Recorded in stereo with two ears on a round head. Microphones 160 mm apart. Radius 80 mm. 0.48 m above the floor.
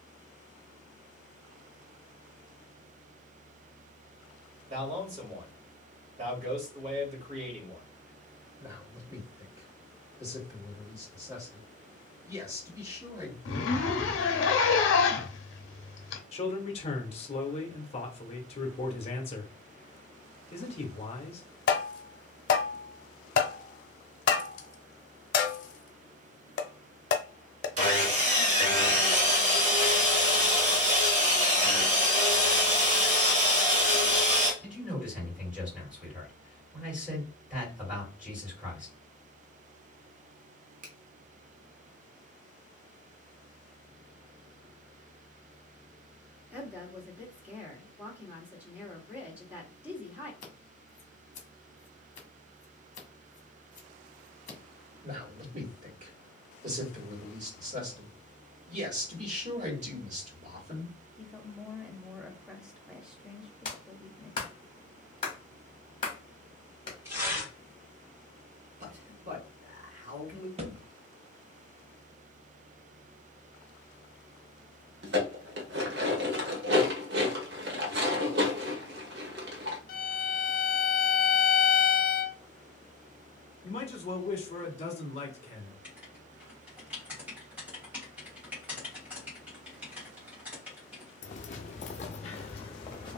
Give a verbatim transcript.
Thou lonesome one, thou goest the way of the creating one. Now, let me think, as if there were the least necessity. Yes, to be sure I... Children returned slowly and thoughtfully to report his answer. Isn't he wise? Did you notice anything just now, sweetheart, when I said that about Jesus Christ? Doug was a bit scared, walking on such a narrow bridge at that dizzy height. Now, let me think, as if there were the least necessity. Yes, to be sure I do, Mister Boffin. He felt more and more oppressed by a strange physical weakness. But, but, how can we... You might as well wish for a dozen light candles.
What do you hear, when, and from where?
4.7 s a man speaking: 40° right (ahead or behind), 1.8 m
8.6 s a man speaking: 20° right (ahead or behind), 1.9 m
13.4 s a zipper: 75° left (ahead or behind), 0.6 m
16.3 s a man speaking: 35° left (ahead or behind), 0.8 m
21.7 s tapping: 60° left (ahead or behind), 0.7 m
27.8 s sawing: 40° right (ahead or behind), 1.5 m
34.6 s a man speaking: 5° right (ahead or behind), 2.5 m
40.8 s a finger snap: 45° right (ahead or behind), 0.9 m
46.5 s a woman speaking: 10° right (ahead or behind), 1.4 m
50.4 s scissors: 45° left (ahead or behind), 1.0 m
55.0 s a man speaking: 45° right (ahead or behind), 1.5 m
61.2 s a woman speaking: 5° right (ahead or behind), 0.7 m
63.6 s a clap: 30° left (ahead or behind), 1.2 m
67.0 s tearing paper: 15° right (ahead or behind), 1.7 m
68.8 s a man speaking: 45° right (ahead or behind), 1.3 m
70.6 s a thud: 35° right (ahead or behind), 0.7 m
75.0 s dishes clattering: 65° right (ahead or behind), 0.8 m
79.9 s a violin: 55° left (ahead or behind), 0.5 m
83.6 s a man speaking: 40° left (ahead or behind), 1.1 m
85.8 s writing: 10° right (ahead or behind), 1.7 m
91.2 s footsteps: 40° left (ahead or behind), 0.6 m; by 93.2 s 30° left (ahead or behind), 1.1 m